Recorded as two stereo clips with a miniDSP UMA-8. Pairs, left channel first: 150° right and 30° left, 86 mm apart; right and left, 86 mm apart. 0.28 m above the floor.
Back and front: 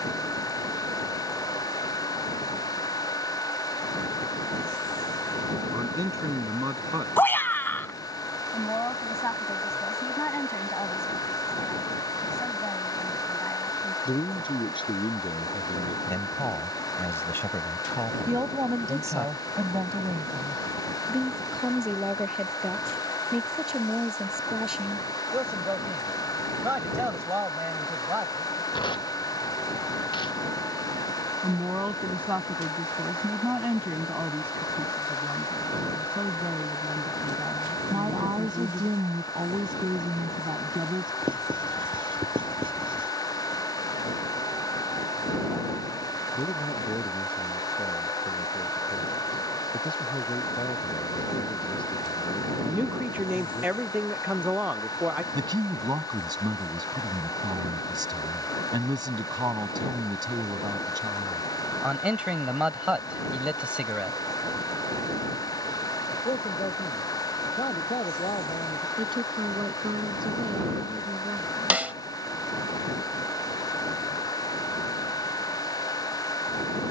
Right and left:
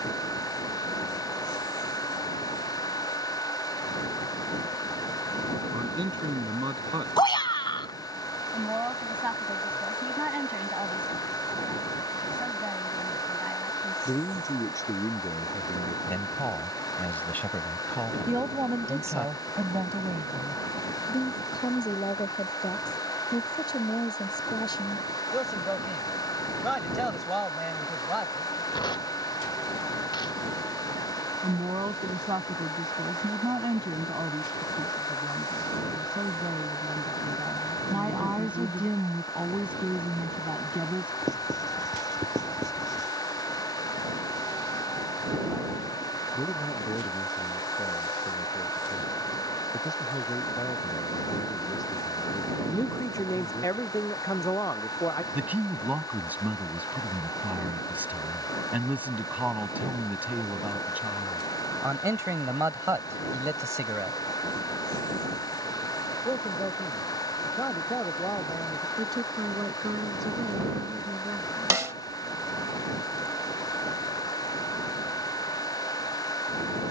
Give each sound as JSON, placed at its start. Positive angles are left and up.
{"t": 5.7, "sound": "a man speaking", "azimuth_deg": 70}
{"t": 7.2, "sound": "a shout", "azimuth_deg": -90}
{"t": 8.5, "sound": "a woman speaking", "azimuth_deg": 160}
{"t": 14.1, "sound": "a man speaking", "azimuth_deg": -140}
{"t": 16.1, "sound": "a man speaking", "azimuth_deg": -135}
{"t": 18.3, "sound": "a woman speaking", "azimuth_deg": 55}
{"t": 21.1, "sound": "a woman speaking", "azimuth_deg": -55}
{"t": 25.3, "sound": "a man speaking", "azimuth_deg": 0}
{"t": 28.7, "sound": "tearing paper", "azimuth_deg": -125}
{"t": 31.4, "sound": "a woman speaking", "azimuth_deg": 90}
{"t": 37.9, "sound": "a woman speaking", "azimuth_deg": 20}
{"t": 41.2, "sound": "writing", "azimuth_deg": 50}
{"t": 46.3, "sound": "a man speaking", "azimuth_deg": -135}
{"t": 52.6, "sound": "a man speaking", "azimuth_deg": -40}
{"t": 55.3, "sound": "a man speaking", "azimuth_deg": 25}
{"t": 61.8, "sound": "a man speaking", "azimuth_deg": 95}
{"t": 66.2, "sound": "a man speaking", "azimuth_deg": -155}
{"t": 69.0, "sound": "a woman speaking", "azimuth_deg": 50}
{"t": 71.7, "sound": "a snare drum", "azimuth_deg": 85}